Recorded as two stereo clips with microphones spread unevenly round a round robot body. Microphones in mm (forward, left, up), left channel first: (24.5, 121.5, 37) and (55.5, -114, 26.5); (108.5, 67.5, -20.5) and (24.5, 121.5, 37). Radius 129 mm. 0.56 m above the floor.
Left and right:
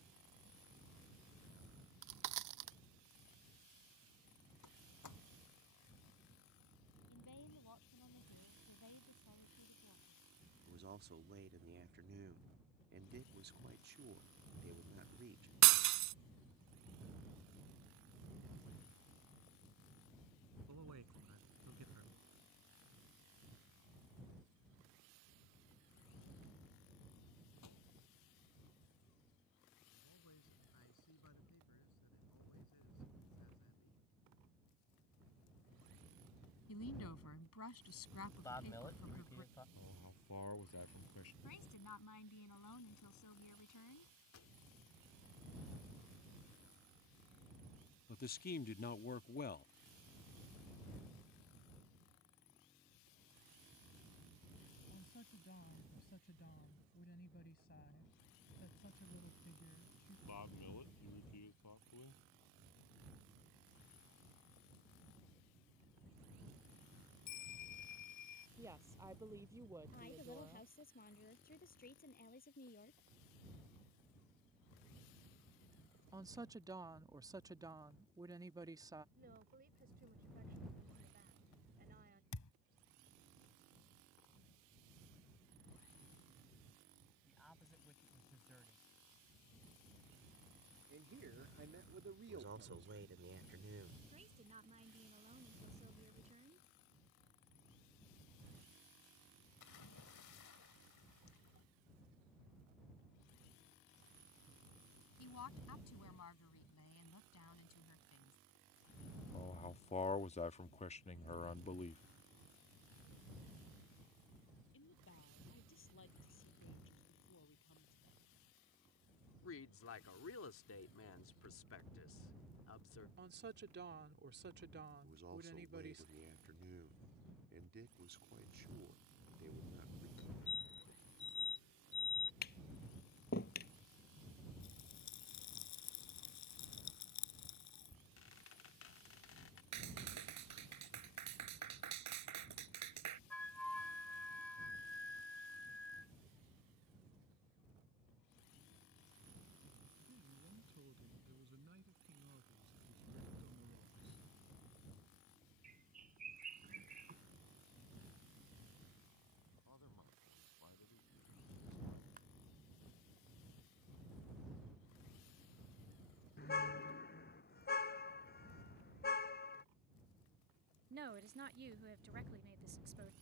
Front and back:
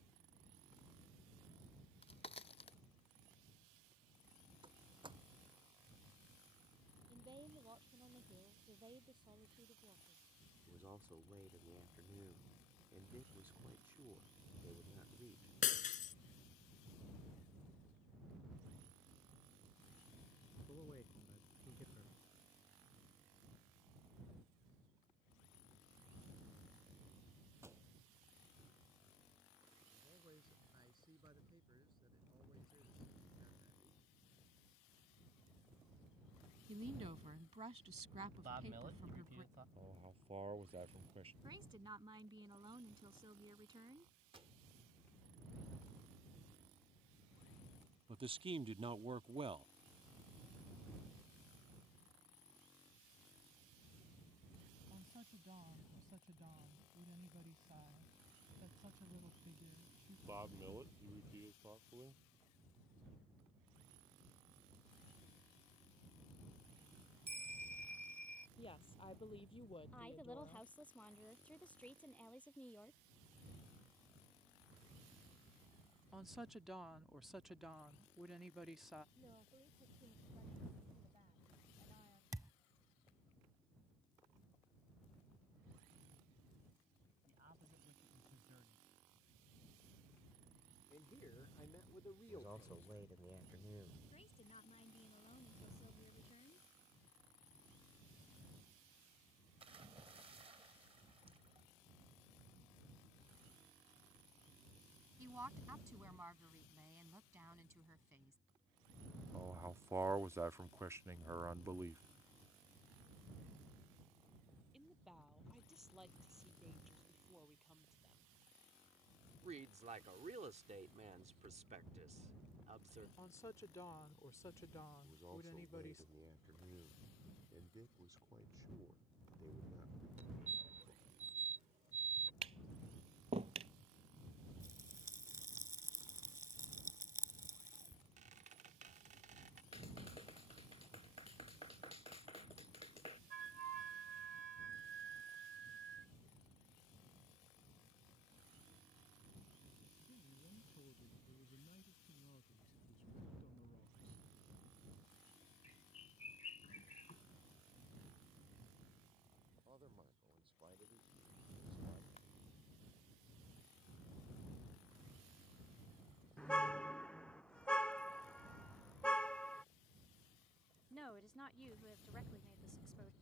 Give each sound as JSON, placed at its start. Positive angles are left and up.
{"t": 1.7, "sound": "a crack", "azimuth_deg": -100}
{"t": 4.6, "sound": "a door slam", "azimuth_deg": 115}
{"t": 7.1, "sound": "a woman speaking", "azimuth_deg": 110}
{"t": 10.7, "sound": "a man speaking", "azimuth_deg": -115}
{"t": 15.6, "sound": "breaking glass", "azimuth_deg": -75}
{"t": 20.7, "sound": "a man speaking", "azimuth_deg": -110}
{"t": 27.6, "sound": "a pop", "azimuth_deg": 85}
{"t": 29.9, "sound": "a man speaking", "azimuth_deg": 105}
{"t": 36.7, "sound": "a woman speaking", "azimuth_deg": 135}
{"t": 38.4, "sound": "a man speaking", "azimuth_deg": 175}
{"t": 39.8, "sound": "a man speaking", "azimuth_deg": 135}
{"t": 41.4, "sound": "a woman speaking", "azimuth_deg": 105}
{"t": 44.3, "sound": "a pop", "azimuth_deg": 100}
{"t": 48.1, "sound": "a man speaking", "azimuth_deg": 95}
{"t": 54.9, "sound": "a woman speaking", "azimuth_deg": 150}
{"t": 60.3, "sound": "a man speaking", "azimuth_deg": 90}
{"t": 67.3, "sound": "a bell", "azimuth_deg": 120}
{"t": 68.6, "sound": "a woman speaking", "azimuth_deg": -5}
{"t": 69.9, "sound": "a woman speaking", "azimuth_deg": 45}
{"t": 76.1, "sound": "a woman speaking", "azimuth_deg": -30}
{"t": 79.2, "sound": "a woman speaking", "azimuth_deg": -140}
{"t": 82.3, "sound": "a thud", "azimuth_deg": 95}
{"t": 87.3, "sound": "a man speaking", "azimuth_deg": -175}
{"t": 90.9, "sound": "a man speaking", "azimuth_deg": -60}
{"t": 92.3, "sound": "a man speaking", "azimuth_deg": -120}
{"t": 94.1, "sound": "a woman speaking", "azimuth_deg": -20}
{"t": 99.6, "sound": "a splash", "azimuth_deg": 120}
{"t": 105.2, "sound": "a woman speaking", "azimuth_deg": 80}
{"t": 109.3, "sound": "a man speaking", "azimuth_deg": 50}
{"t": 114.7, "sound": "a woman speaking", "azimuth_deg": 60}
{"t": 119.4, "sound": "a woman speaking", "azimuth_deg": 120}
{"t": 123.2, "sound": "a woman speaking", "azimuth_deg": -50}
{"t": 125.0, "sound": "a man speaking", "azimuth_deg": -125}
{"t": 130.2, "sound": "a fire alarm", "azimuth_deg": 130}
{"t": 132.4, "sound": "tapping", "azimuth_deg": 155}
{"t": 134.6, "sound": "a pop", "azimuth_deg": 90}
{"t": 138.2, "sound": "a squeak", "azimuth_deg": 135}
{"t": 139.7, "sound": "a clap", "azimuth_deg": -105}
{"t": 143.3, "sound": "a flute", "azimuth_deg": -175}
{"t": 150.0, "sound": "a man speaking", "azimuth_deg": -40}
{"t": 155.6, "sound": "a bird", "azimuth_deg": -25}
{"t": 159.7, "sound": "a man speaking", "azimuth_deg": 120}
{"t": 162.2, "sound": "a camera shutter", "azimuth_deg": -25}
{"t": 166.4, "sound": "a car horn", "azimuth_deg": 50}
{"t": 170.9, "sound": "a woman speaking", "azimuth_deg": -75}